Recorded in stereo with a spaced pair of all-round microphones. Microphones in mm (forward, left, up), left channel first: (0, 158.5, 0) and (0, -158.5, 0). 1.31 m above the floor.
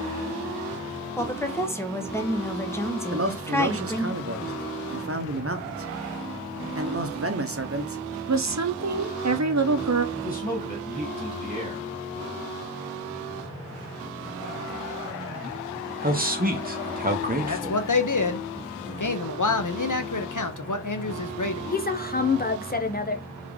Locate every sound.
1.2 s a woman speaking: 10° left (ahead or behind), 0.8 m
3.1 s a man speaking: 45° right (ahead or behind), 0.7 m
8.3 s a woman speaking: 60° right (ahead or behind), 0.6 m
10.2 s a man speaking: 25° left (ahead or behind), 2.5 m
16.0 s a man speaking: 30° right (ahead or behind), 1.0 m
17.4 s a man speaking: 70° left (ahead or behind), 0.7 m
21.7 s a woman speaking: 30° left (ahead or behind), 0.5 m